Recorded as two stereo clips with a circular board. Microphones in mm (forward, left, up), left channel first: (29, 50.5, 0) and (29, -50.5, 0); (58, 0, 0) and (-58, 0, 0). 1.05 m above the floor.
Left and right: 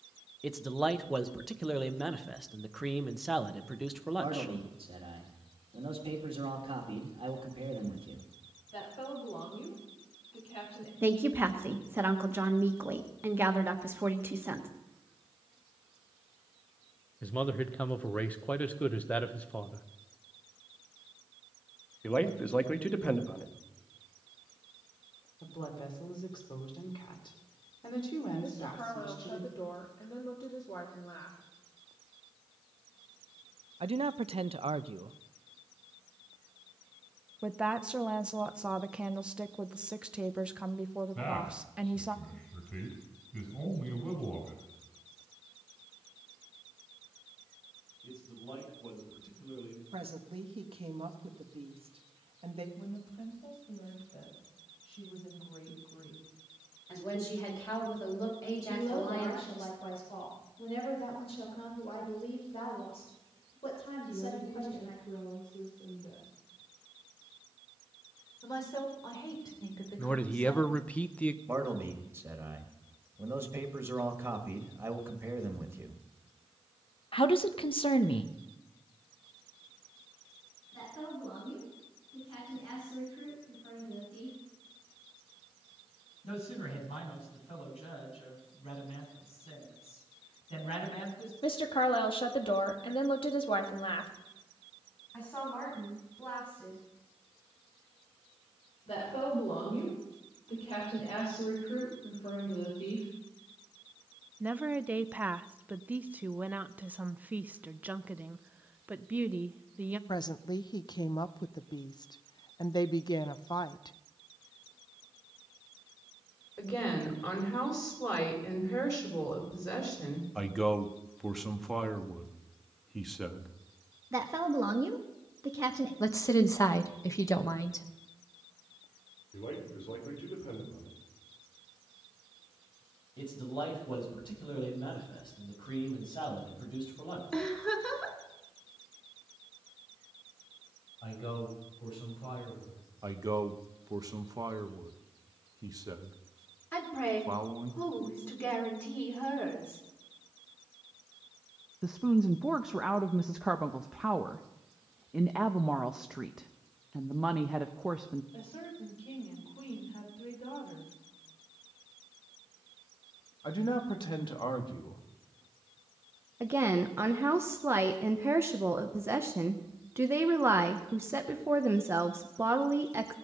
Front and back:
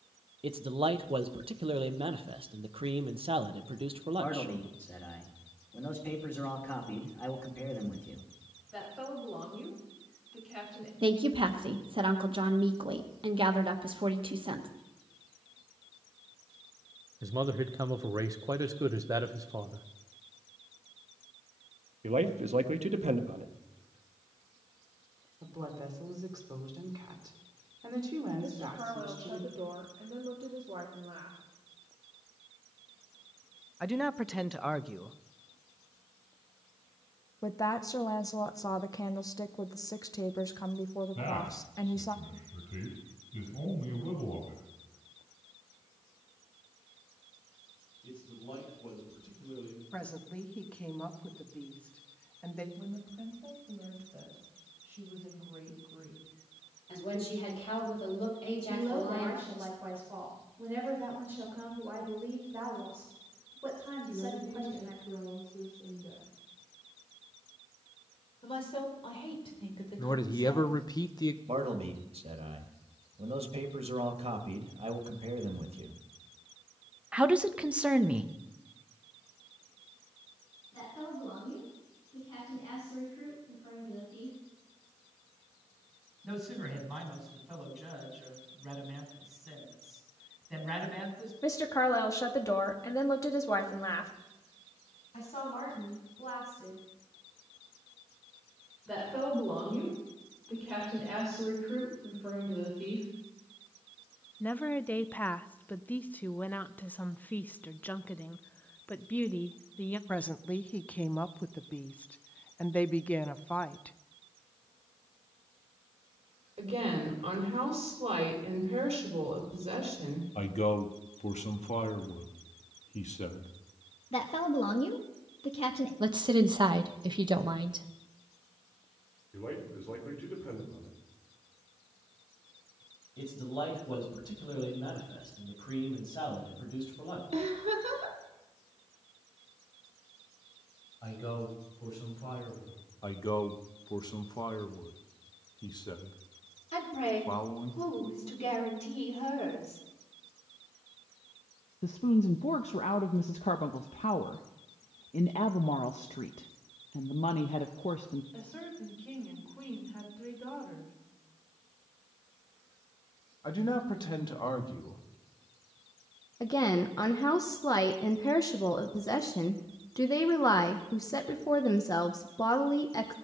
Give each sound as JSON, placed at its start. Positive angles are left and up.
{"t": 0.4, "sound": "a man speaking", "azimuth_deg": 180, "distance_m": 0.8}
{"t": 4.2, "sound": "a man speaking", "azimuth_deg": -75, "distance_m": 2.5}
{"t": 8.7, "sound": "a woman speaking", "azimuth_deg": 95, "distance_m": 6.5}
{"t": 11.0, "sound": "a woman speaking", "azimuth_deg": -150, "distance_m": 1.3}
{"t": 17.2, "sound": "a man speaking", "azimuth_deg": 155, "distance_m": 0.8}
{"t": 22.0, "sound": "a man speaking", "azimuth_deg": 170, "distance_m": 1.0}
{"t": 25.4, "sound": "a woman speaking", "azimuth_deg": 125, "distance_m": 3.0}
{"t": 28.4, "sound": "a woman speaking", "azimuth_deg": 140, "distance_m": 1.8}
{"t": 33.8, "sound": "a man speaking", "azimuth_deg": -90, "distance_m": 0.5}
{"t": 37.4, "sound": "a woman speaking", "azimuth_deg": -20, "distance_m": 0.8}
{"t": 41.1, "sound": "a man speaking", "azimuth_deg": 10, "distance_m": 4.5}
{"t": 48.0, "sound": "a man speaking", "azimuth_deg": 45, "distance_m": 6.0}
{"t": 49.9, "sound": "a woman speaking", "azimuth_deg": -80, "distance_m": 1.5}
{"t": 52.8, "sound": "a woman speaking", "azimuth_deg": 110, "distance_m": 5.0}
{"t": 56.9, "sound": "a woman speaking", "azimuth_deg": 35, "distance_m": 7.0}
{"t": 58.7, "sound": "a woman speaking", "azimuth_deg": 110, "distance_m": 5.0}
{"t": 64.0, "sound": "a woman speaking", "azimuth_deg": 50, "distance_m": 3.5}
{"t": 68.4, "sound": "a woman speaking", "azimuth_deg": 40, "distance_m": 3.5}
{"t": 70.0, "sound": "a man speaking", "azimuth_deg": 20, "distance_m": 0.7}
{"t": 71.5, "sound": "a man speaking", "azimuth_deg": -155, "distance_m": 1.6}
{"t": 77.1, "sound": "a man speaking", "azimuth_deg": 100, "distance_m": 0.9}
{"t": 80.7, "sound": "a woman speaking", "azimuth_deg": 55, "distance_m": 9.0}
{"t": 86.2, "sound": "a man speaking", "azimuth_deg": 90, "distance_m": 8.5}
{"t": 91.4, "sound": "a woman speaking", "azimuth_deg": 60, "distance_m": 1.8}
{"t": 95.1, "sound": "a woman speaking", "azimuth_deg": 20, "distance_m": 6.0}
{"t": 98.9, "sound": "a woman speaking", "azimuth_deg": 90, "distance_m": 5.0}
{"t": 104.4, "sound": "a woman speaking", "azimuth_deg": -45, "distance_m": 0.5}
{"t": 110.1, "sound": "a woman speaking", "azimuth_deg": 75, "distance_m": 0.5}
{"t": 116.6, "sound": "a woman speaking", "azimuth_deg": 145, "distance_m": 3.5}
{"t": 120.3, "sound": "a man speaking", "azimuth_deg": 0, "distance_m": 1.4}
{"t": 124.1, "sound": "a woman speaking", "azimuth_deg": -30, "distance_m": 1.3}
{"t": 126.0, "sound": "a woman speaking", "azimuth_deg": 140, "distance_m": 1.0}
{"t": 129.3, "sound": "a man speaking", "azimuth_deg": 75, "distance_m": 4.0}
{"t": 133.2, "sound": "a man speaking", "azimuth_deg": 50, "distance_m": 5.5}
{"t": 137.3, "sound": "a giggle", "azimuth_deg": 170, "distance_m": 2.5}
{"t": 141.0, "sound": "a man speaking", "azimuth_deg": 60, "distance_m": 7.5}
{"t": 143.0, "sound": "a man speaking", "azimuth_deg": -45, "distance_m": 1.2}
{"t": 146.7, "sound": "a woman speaking", "azimuth_deg": 20, "distance_m": 3.5}
{"t": 151.8, "sound": "a woman speaking", "azimuth_deg": -5, "distance_m": 0.6}
{"t": 158.3, "sound": "a woman speaking", "azimuth_deg": 75, "distance_m": 4.0}
{"t": 163.4, "sound": "a man speaking", "azimuth_deg": 50, "distance_m": 1.5}
{"t": 166.4, "sound": "a woman speaking", "azimuth_deg": -40, "distance_m": 0.8}